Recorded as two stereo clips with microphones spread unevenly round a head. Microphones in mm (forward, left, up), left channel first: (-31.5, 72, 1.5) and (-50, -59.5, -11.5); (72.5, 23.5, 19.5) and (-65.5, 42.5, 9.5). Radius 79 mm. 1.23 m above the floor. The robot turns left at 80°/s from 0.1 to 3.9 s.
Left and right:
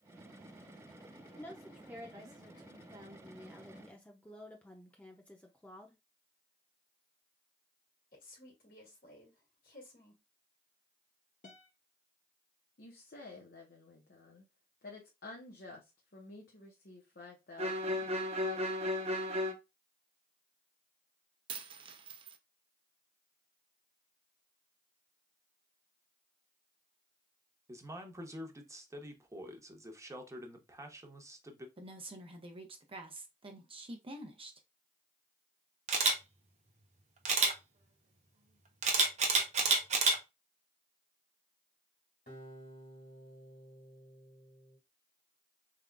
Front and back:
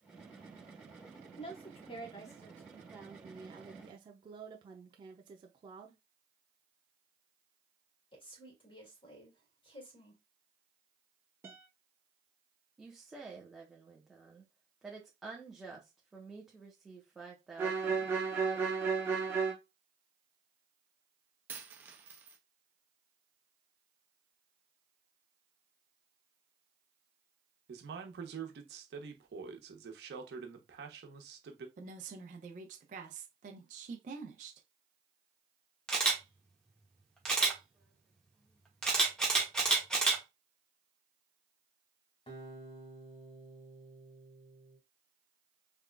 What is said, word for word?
No such paradise is found in reality as have glowed upon canvases of cloud. It's sweet to be a slave. Kiss me. You say, Levin went on, that it's unjust for me to receive five thousand. His mind preserved its steady poise, as if sheltered in the passionless stability. But no sooner had they reached the grass than she vanished.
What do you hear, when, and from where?
1.4 s a woman speaking: 5° left, 0.6 m; by 6.0 s 165° left, 0.6 m
8.1 s a woman speaking: 40° left, 2.5 m
11.4 s a guitar: 100° left, 1.5 m
12.8 s a woman speaking: 85° left, 1.1 m
17.6 s a violin: 115° right, 0.9 m
21.5 s a dropped coin: 115° right, 0.5 m
27.7 s a man speaking: 165° right, 1.1 m
31.8 s a woman speaking: 145° right, 0.8 m
35.9 s a camera shutter: 90° right, 1.0 m
42.3 s a guitar: 45° left, 2.5 m